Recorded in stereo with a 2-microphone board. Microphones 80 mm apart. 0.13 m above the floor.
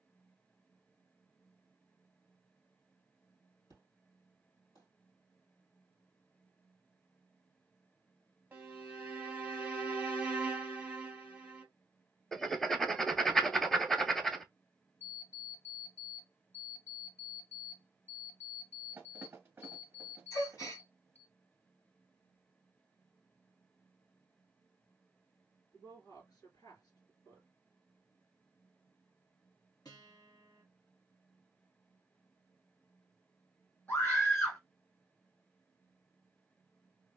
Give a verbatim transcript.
The Mohawk surpassed the foot.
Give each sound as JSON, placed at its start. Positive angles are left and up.
{"t": 3.7, "sound": "an explosion", "side_deg": 55, "distance_m": 2.5}
{"t": 8.5, "sound": "a violin", "side_deg": -20, "distance_m": 0.7}
{"t": 12.3, "sound": "writing", "side_deg": 5, "distance_m": 0.6}
{"t": 15.0, "sound": "an alarm clock", "side_deg": -20, "distance_m": 1.3}
{"t": 20.3, "sound": "a gasp", "side_deg": 45, "distance_m": 2.0}
{"t": 25.7, "sound": "a woman speaking", "side_deg": 55, "distance_m": 2.5}
{"t": 29.9, "sound": "a guitar", "side_deg": 50, "distance_m": 1.8}
{"t": 33.9, "sound": "a scream", "side_deg": 25, "distance_m": 1.9}